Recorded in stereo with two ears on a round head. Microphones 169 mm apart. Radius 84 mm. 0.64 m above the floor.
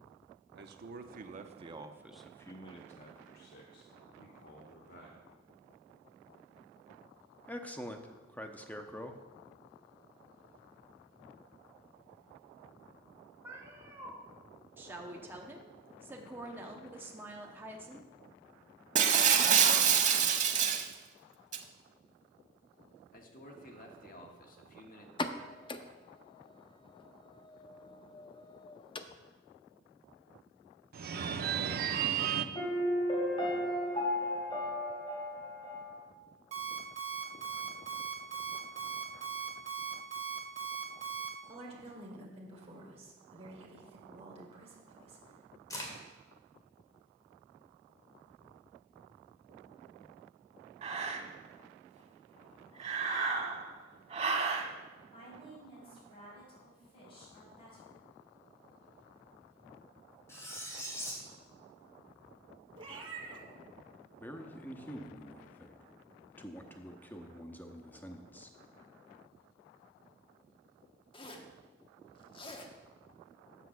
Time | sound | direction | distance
0.6 | a man speaking | 60° right (ahead or behind) | 1.1 m
7.5 | a man speaking | 10° left (ahead or behind) | 0.6 m
13.4 | a cat meowing | 10° right (ahead or behind) | 1.6 m
14.8 | a woman speaking | 10° right (ahead or behind) | 0.8 m
18.9 | breaking glass | 40° right (ahead or behind) | 0.8 m
23.1 | a man speaking | 45° left (ahead or behind) | 1.3 m
25.2 | a pop | 25° left (ahead or behind) | 0.5 m
30.9 | a phone ringing | 50° right (ahead or behind) | 0.5 m
32.5 | a piano | 25° left (ahead or behind) | 2 m
36.5 | an alarm clock | 40° right (ahead or behind) | 1.9 m
41.5 | a woman speaking | 30° right (ahead or behind) | 2.5 m
45.7 | a crack | 20° left (ahead or behind) | 1.9 m
50.8 | breathing | 35° right (ahead or behind) | 1.0 m
55.1 | a woman speaking | 30° left (ahead or behind) | 4.5 m
60.3 | cutlery clinking | 15° left (ahead or behind) | 2.5 m
62.8 | a cat meowing | 30° right (ahead or behind) | 1.6 m
64.2 | a man speaking | 10° left (ahead or behind) | 0.8 m
71.1 | a zipper | 25° left (ahead or behind) | 1.0 m